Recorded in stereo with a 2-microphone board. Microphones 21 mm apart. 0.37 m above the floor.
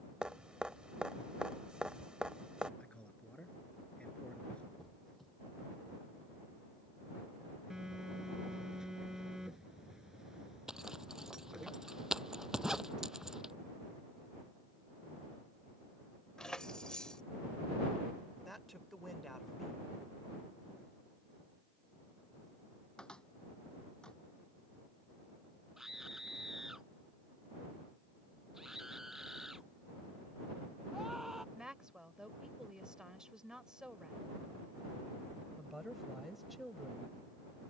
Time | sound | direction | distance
0.2 | dripping | 50° right (ahead or behind) | ?
2.8 | a man speaking | 70° left (ahead or behind) | ?
4.8 | a squeak | 5° left (ahead or behind) | ?
7.7 | a phone buzzing | 30° right (ahead or behind) | ?
10.7 | a zipper | 30° right (ahead or behind) | ?
16.4 | keys jangling | 40° left (ahead or behind) | ?
18.4 | a man speaking | 5° left (ahead or behind) | ?
23.0 | a cupboard door | 45° left (ahead or behind) | ?
25.8 | a scream | 20° right (ahead or behind) | ?
31.6 | a woman speaking | 40° right (ahead or behind) | ?
35.6 | a woman speaking | 5° right (ahead or behind) | ?